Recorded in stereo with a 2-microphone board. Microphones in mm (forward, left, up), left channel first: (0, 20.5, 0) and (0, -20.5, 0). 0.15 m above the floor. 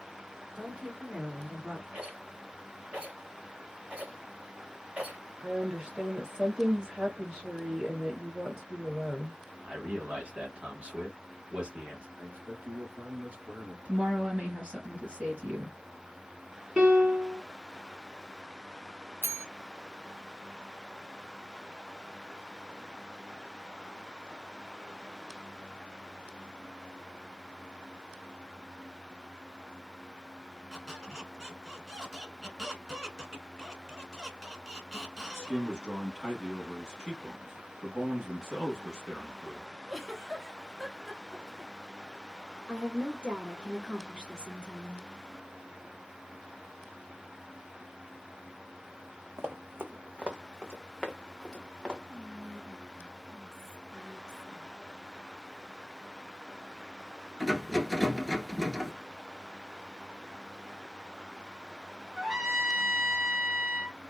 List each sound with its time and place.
0.6 s a woman speaking: 20° right (ahead or behind), 2 m
1.9 s a rattle: 30° right (ahead or behind), 1.9 m
5.4 s a woman speaking: 20° right (ahead or behind), 1.6 m
9.6 s a man speaking: 30° right (ahead or behind), 1.8 m
12.2 s a man speaking: 40° right (ahead or behind), 1.9 m
13.8 s a woman speaking: 30° right (ahead or behind), 2 m
16.8 s a piano: 25° right (ahead or behind), 1.6 m
19.2 s a bell: 65° right (ahead or behind), 0.8 m
30.7 s a squeak: 10° right (ahead or behind), 1.0 m
35.3 s a man speaking: 10° right (ahead or behind), 1.0 m
39.9 s a giggle: 10° left (ahead or behind), 0.9 m
42.7 s a woman speaking: 15° right (ahead or behind), 1.7 m
49.4 s running footsteps: 70° right (ahead or behind), 0.7 m; by 52.0 s 10° left (ahead or behind), 1.4 m
52.1 s whispering: 10° left (ahead or behind), 1.4 m
57.4 s a rattle: centre (ahead or behind), 0.9 m
62.1 s a trumpet: 15° right (ahead or behind), 1.6 m